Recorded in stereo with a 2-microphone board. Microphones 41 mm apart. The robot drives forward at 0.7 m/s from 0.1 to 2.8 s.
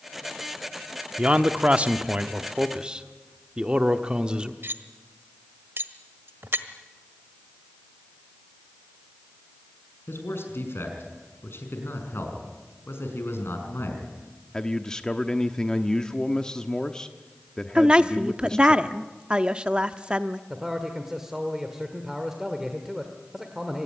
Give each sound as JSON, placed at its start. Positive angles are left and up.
{"t": 1.2, "sound": "a man speaking", "side_deg": -25, "distance_m": 1.0}
{"t": 4.6, "sound": "cutlery clinking", "side_deg": -70, "distance_m": 1.4}
{"t": 10.1, "sound": "a man speaking", "side_deg": 80, "distance_m": 5.5}
{"t": 14.5, "sound": "a man speaking", "side_deg": 20, "distance_m": 1.0}
{"t": 17.8, "sound": "a woman speaking", "side_deg": -25, "distance_m": 0.8}
{"t": 20.5, "sound": "a man speaking", "side_deg": -10, "distance_m": 1.9}